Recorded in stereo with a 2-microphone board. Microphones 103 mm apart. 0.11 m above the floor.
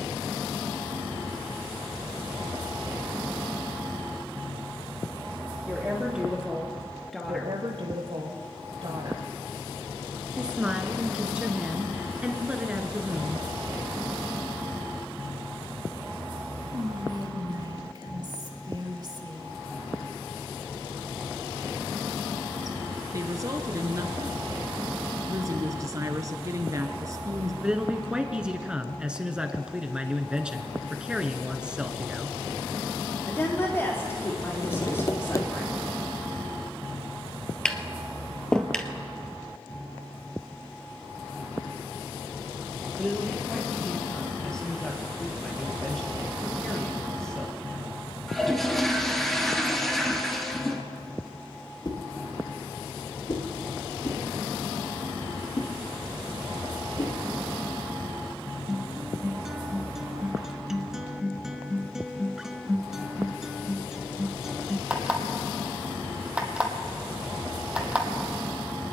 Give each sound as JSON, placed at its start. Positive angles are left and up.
{"t": 5.7, "sound": "a woman speaking", "side_deg": -15, "distance_m": 3.0}
{"t": 7.3, "sound": "a woman speaking", "side_deg": -60, "distance_m": 3.0}
{"t": 10.4, "sound": "a woman speaking", "side_deg": -10, "distance_m": 1.3}
{"t": 16.7, "sound": "whispering", "side_deg": -45, "distance_m": 2.5}
{"t": 23.1, "sound": "a woman speaking", "side_deg": -35, "distance_m": 1.4}
{"t": 27.6, "sound": "a man speaking", "side_deg": -10, "distance_m": 1.1}
{"t": 33.2, "sound": "a woman speaking", "side_deg": 25, "distance_m": 4.5}
{"t": 34.6, "sound": "tapping", "side_deg": 35, "distance_m": 0.9}
{"t": 37.6, "sound": "tapping", "side_deg": 10, "distance_m": 1.2}
{"t": 43.0, "sound": "a man speaking", "side_deg": 5, "distance_m": 2.0}
{"t": 48.3, "sound": "a toilet flushing", "side_deg": 0, "distance_m": 2.5}
{"t": 51.9, "sound": "a whoosh", "side_deg": 45, "distance_m": 2.5}
{"t": 58.7, "sound": "a guitar", "side_deg": -5, "distance_m": 0.8}
{"t": 64.9, "sound": "an alarm clock", "side_deg": -15, "distance_m": 2.0}